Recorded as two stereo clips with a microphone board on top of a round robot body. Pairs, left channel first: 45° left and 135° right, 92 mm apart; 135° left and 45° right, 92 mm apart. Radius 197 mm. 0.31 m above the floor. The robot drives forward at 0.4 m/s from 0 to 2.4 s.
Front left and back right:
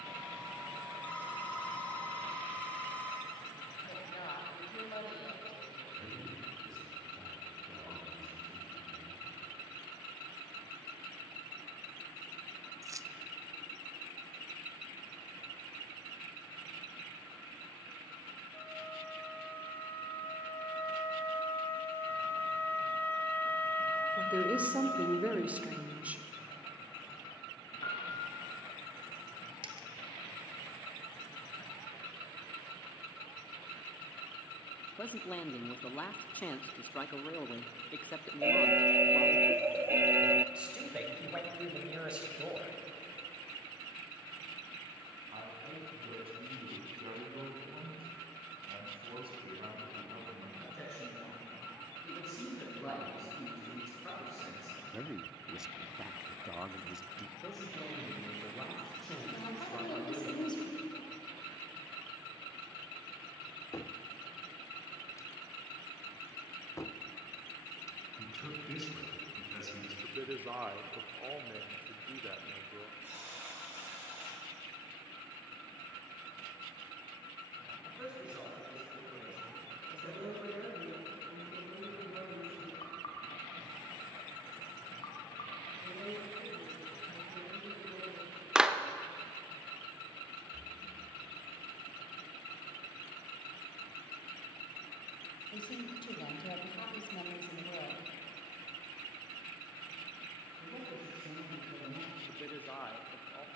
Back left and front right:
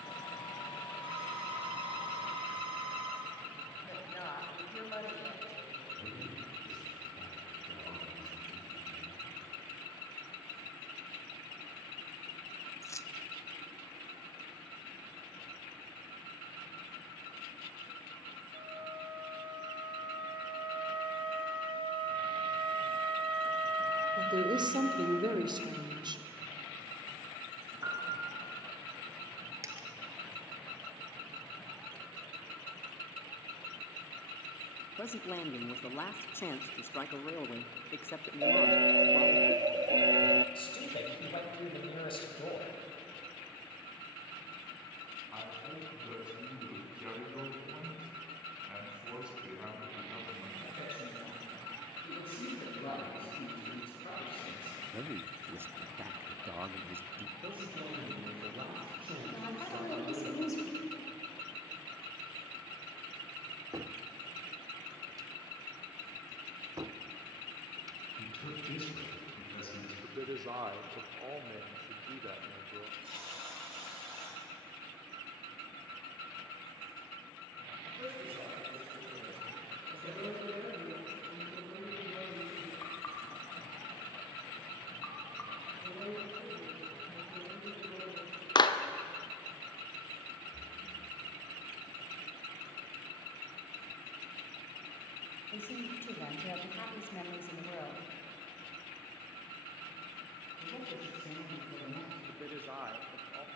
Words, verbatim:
but not with your money in it. Please, I don't want to keep the money. There is something very strange. Pleasant Landing was the last chance to strike a railway, except at Milan. While... Stupid, you went through the nearest door. I hope that you get it opened and force the hand of the government. Objection denied. It would seem that blood was used in its proper sense. Very risky fact, a dog in his deep... Pleasant Landing was the last chance to strike a railway. He took this road because he was... It is I, if all men should do that, my girl. The first result of this calculation was that there was no area until only below the sea. Below the figures until only below the figures. They seemed to them to have the happiest memories in the world. But what does Sam call the match? The bit is I, if all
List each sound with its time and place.
1.0 s a phone ringing: 25° right, 4 m; by 3.3 s 30° right, 3.5 m
3.9 s a woman speaking: 75° left, 3.5 m
6.0 s a man speaking: 175° left, 9 m
12.8 s keys jangling: 175° right, 0.8 m
18.5 s a flute: 20° right, 2.5 m
24.2 s a woman speaking: 60° right, 1.8 m
27.8 s a piano: 5° left, 6.5 m
29.6 s a dropped coin: 105° right, 1.0 m
35.0 s a man speaking: 100° left, 1.1 m
38.4 s an alarm: 75° right, 0.8 m
40.5 s a man speaking: 150° left, 3.5 m
45.3 s a woman speaking: 125° right, 4.5 m
50.6 s a man speaking: 130° left, 7 m
54.9 s a man speaking: 60° right, 0.9 m
57.4 s a man speaking: 40° right, 3 m
59.3 s a woman speaking: 80° left, 4.5 m
63.7 s a cupboard door: 5° right, 1.1 m
68.2 s a man speaking: 135° left, 4.5 m
70.0 s a man speaking: 70° right, 1.1 m
73.0 s a buzzer: 65° right, 7.5 m
77.9 s a man speaking: 55° right, 5 m
80.0 s a woman speaking: 135° right, 7.5 m
82.8 s knocking: 70° left, 2.5 m
85.8 s a woman speaking: 140° right, 4 m
88.5 s a clap: 145° left, 1.3 m
90.5 s a splash: 115° right, 8.5 m
95.5 s a woman speaking: 70° left, 2.5 m
100.6 s a man speaking: 165° right, 4 m
102.3 s a man speaking: 5° right, 1.3 m